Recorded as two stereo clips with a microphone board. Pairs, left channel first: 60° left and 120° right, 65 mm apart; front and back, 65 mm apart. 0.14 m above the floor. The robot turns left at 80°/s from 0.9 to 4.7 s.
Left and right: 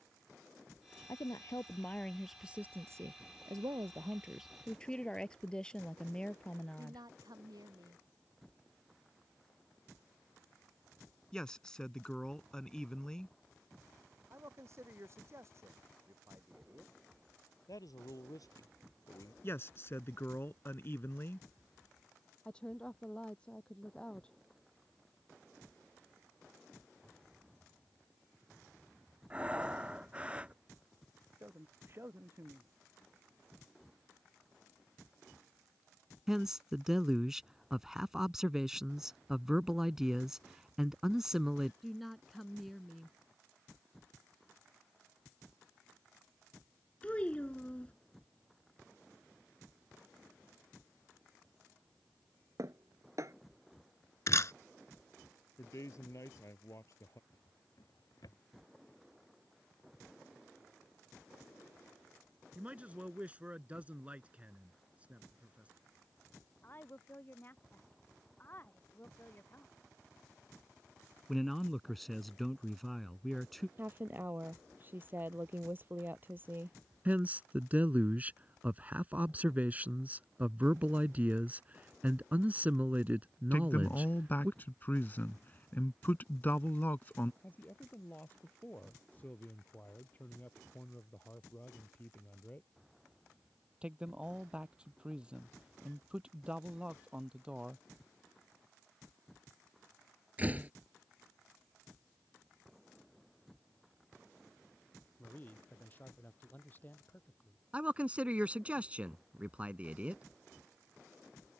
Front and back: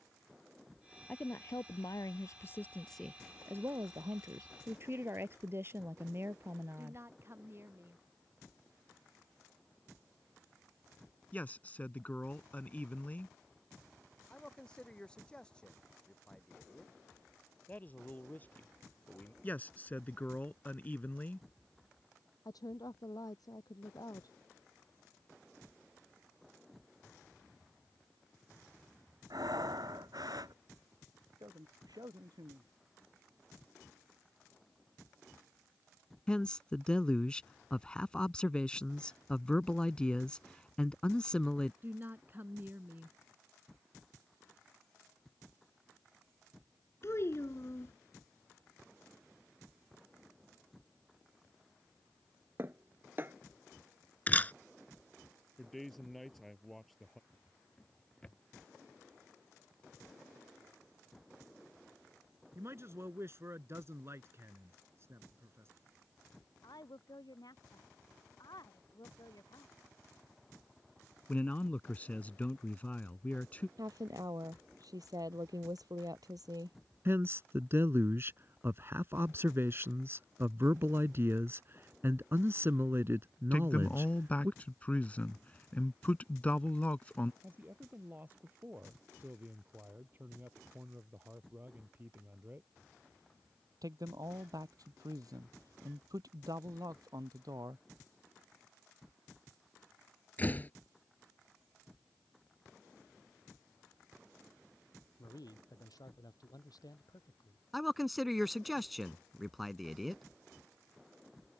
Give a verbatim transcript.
I could not help admiring his persistency, as well as the hunters, who treated our expedition like a mere promenade. Do not come near me. Yes, said the girl unevenly. I will consider your suggestion, replied the idiot. That is a little risky. We... Yes, said the girl unevenly. I turned off the light so I could look out. Show them, show them to me. Hence the deluge of half-observations, of verbal ideas, and unassimilated... Do not come near me. For days and nights I have watched the hunt. You might as well wish for a dozen light cannon, snapped the professor. I will fill your knapsack. I will fill your pouch. When an onlooker says, don't revile, we are too... Half an hour, she said, looking wistfully out to sea. Hence the deluge of half-observations, of verbal ideas, and unassimilated knowledge... Take them all back which... to prison, and put double locks on... Have you ever been lost before? Sylvia inquired, turning up a corner of the hearth rug and peeping under it. Take them all back to prison, and put double locks on the door. Marie had been sharp enough to understand perfectly. I will consider your suggestion, replied the idiot.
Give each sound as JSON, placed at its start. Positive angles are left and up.
{"t": 1.1, "sound": "a woman speaking", "azimuth_deg": 65}
{"t": 6.8, "sound": "a woman speaking", "azimuth_deg": -130}
{"t": 11.3, "sound": "a man speaking", "azimuth_deg": -5}
{"t": 14.3, "sound": "a man speaking", "azimuth_deg": -75}
{"t": 17.7, "sound": "a man speaking", "azimuth_deg": 60}
{"t": 19.4, "sound": "a man speaking", "azimuth_deg": 45}
{"t": 22.4, "sound": "a woman speaking", "azimuth_deg": -15}
{"t": 29.3, "sound": "breathing", "azimuth_deg": 165}
{"t": 31.4, "sound": "a man speaking", "azimuth_deg": -175}
{"t": 36.3, "sound": "a man speaking", "azimuth_deg": -55}
{"t": 41.8, "sound": "a woman speaking", "azimuth_deg": 150}
{"t": 47.0, "sound": "a child speaking", "azimuth_deg": 0}
{"t": 52.6, "sound": "dishes clattering", "azimuth_deg": -135}
{"t": 54.3, "sound": "a camera shutter", "azimuth_deg": 55}
{"t": 55.6, "sound": "a man speaking", "azimuth_deg": 85}
{"t": 57.3, "sound": "a drawer", "azimuth_deg": 75}
{"t": 62.5, "sound": "a man speaking", "azimuth_deg": 180}
{"t": 66.6, "sound": "a woman speaking", "azimuth_deg": 0}
{"t": 71.3, "sound": "a man speaking", "azimuth_deg": -30}
{"t": 73.8, "sound": "a woman speaking", "azimuth_deg": 180}
{"t": 77.0, "sound": "a man speaking", "azimuth_deg": -170}
{"t": 83.5, "sound": "a man speaking", "azimuth_deg": 40}
{"t": 87.4, "sound": "a man speaking", "azimuth_deg": 120}
{"t": 93.8, "sound": "a man speaking", "azimuth_deg": 165}
{"t": 100.4, "sound": "a door slam", "azimuth_deg": -60}
{"t": 105.2, "sound": "a man speaking", "azimuth_deg": 0}
{"t": 107.7, "sound": "a man speaking", "azimuth_deg": -95}